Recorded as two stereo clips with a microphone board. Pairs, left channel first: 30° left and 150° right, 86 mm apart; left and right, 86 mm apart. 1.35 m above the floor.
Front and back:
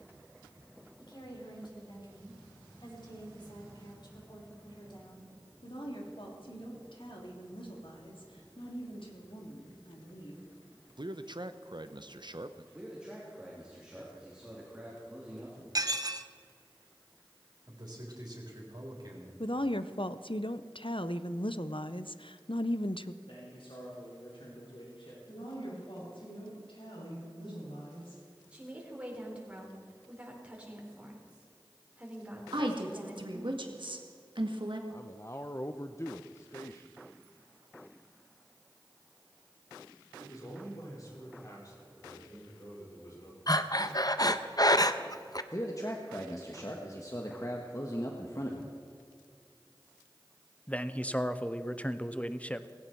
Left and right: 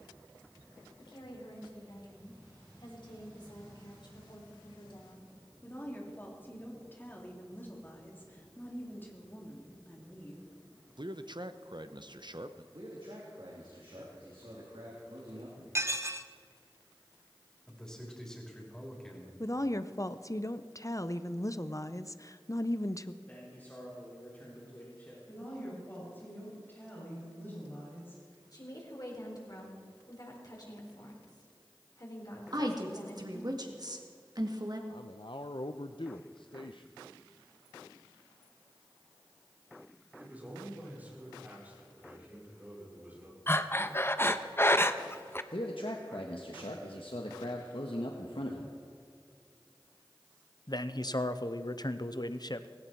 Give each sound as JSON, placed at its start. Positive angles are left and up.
{"t": 1.0, "sound": "a woman speaking", "azimuth_deg": 60, "distance_m": 4.5}
{"t": 5.6, "sound": "a woman speaking", "azimuth_deg": 25, "distance_m": 3.5}
{"t": 11.0, "sound": "a man speaking", "azimuth_deg": -120, "distance_m": 0.9}
{"t": 12.7, "sound": "a man speaking", "azimuth_deg": -70, "distance_m": 3.0}
{"t": 15.8, "sound": "dishes clattering", "azimuth_deg": -135, "distance_m": 0.8}
{"t": 17.7, "sound": "a man speaking", "azimuth_deg": 175, "distance_m": 4.0}
{"t": 19.4, "sound": "a woman speaking", "azimuth_deg": 40, "distance_m": 0.7}
{"t": 23.2, "sound": "a man speaking", "azimuth_deg": 20, "distance_m": 3.0}
{"t": 25.3, "sound": "a woman speaking", "azimuth_deg": 25, "distance_m": 6.5}
{"t": 28.5, "sound": "a woman speaking", "azimuth_deg": 135, "distance_m": 4.0}
{"t": 32.5, "sound": "a woman speaking", "azimuth_deg": -130, "distance_m": 2.0}
{"t": 34.9, "sound": "a man speaking", "azimuth_deg": 85, "distance_m": 0.6}
{"t": 40.2, "sound": "a man speaking", "azimuth_deg": -15, "distance_m": 5.0}
{"t": 43.5, "sound": "breathing", "azimuth_deg": 40, "distance_m": 0.6}
{"t": 45.5, "sound": "a man speaking", "azimuth_deg": 80, "distance_m": 1.3}
{"t": 50.7, "sound": "a man speaking", "azimuth_deg": 100, "distance_m": 0.7}